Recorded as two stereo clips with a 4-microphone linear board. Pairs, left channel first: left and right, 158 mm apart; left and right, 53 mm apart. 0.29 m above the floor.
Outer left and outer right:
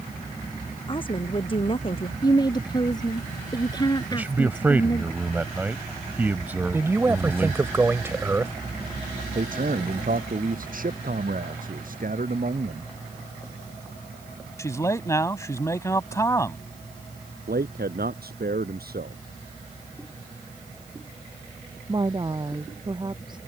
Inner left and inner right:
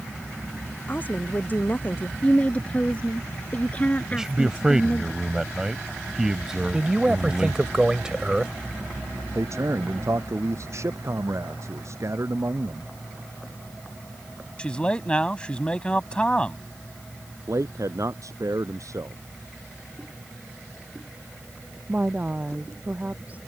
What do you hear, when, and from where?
0.9 s a woman speaking: 30° left (ahead or behind); by 2.1 s 35° left (ahead or behind)
2.2 s a woman speaking: 25° left (ahead or behind)
4.1 s a man speaking: 10° right (ahead or behind)
6.7 s a man speaking: 15° right (ahead or behind)
9.3 s a man speaking: 60° right (ahead or behind)
14.6 s a man speaking: 20° left (ahead or behind)
17.5 s a man speaking: 75° right (ahead or behind)
21.9 s a woman speaking: 30° right (ahead or behind)